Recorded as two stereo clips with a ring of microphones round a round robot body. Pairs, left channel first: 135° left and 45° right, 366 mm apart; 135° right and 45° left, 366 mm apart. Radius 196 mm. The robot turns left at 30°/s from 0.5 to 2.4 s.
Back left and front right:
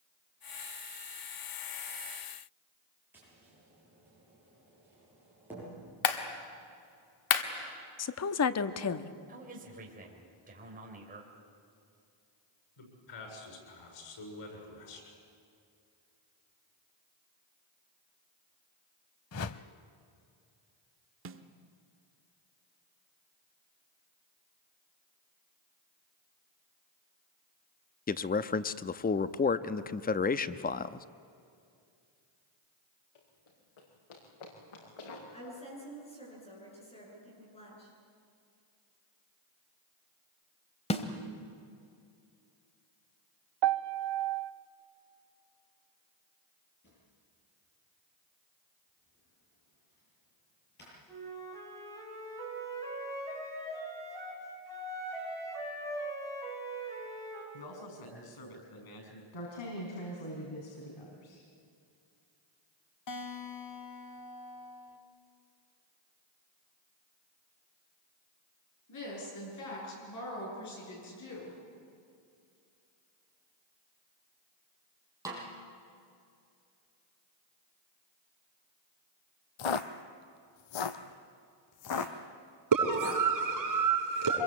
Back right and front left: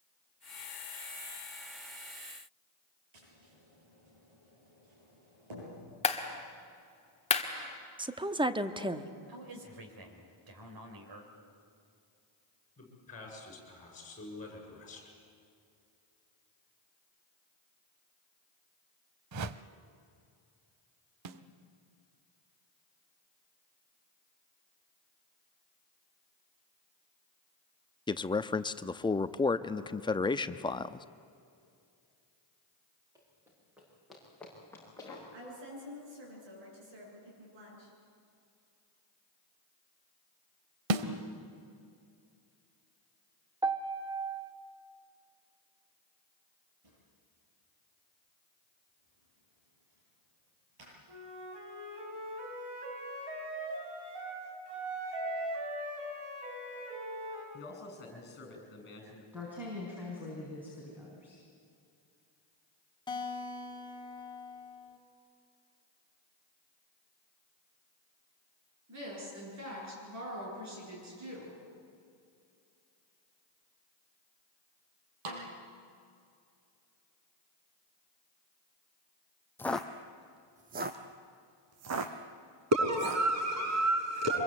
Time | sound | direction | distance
3.1 | tapping | 40° left | 9 m
6.0 | a clap | 155° left | 1.8 m
8.0 | a woman speaking | 115° left | 1.0 m
9.3 | a man speaking | 20° left | 3.5 m
12.8 | a man speaking | 155° left | 7.5 m
19.3 | a whoosh | 85° left | 0.6 m
21.2 | a snare drum | 10° left | 1.1 m
28.1 | a man speaking | 165° left | 0.7 m
33.1 | running footsteps | 125° left | 7.5 m
35.3 | a woman speaking | 60° left | 9.5 m
40.9 | a snare drum | 60° left | 1.3 m
43.6 | a piano | 35° right | 0.9 m
46.8 | a drawer | 70° left | 10 m
51.1 | a flute | 55° left | 4.5 m
57.5 | a man speaking | 160° left | 7 m
59.3 | a woman speaking | 130° left | 4.5 m
63.1 | a guitar | 150° left | 2 m
68.9 | a woman speaking | 90° left | 10 m
75.2 | a snare drum | 35° left | 4.5 m
79.6 | footsteps | 140° left | 1.1 m
82.7 | a scream | 5° right | 6 m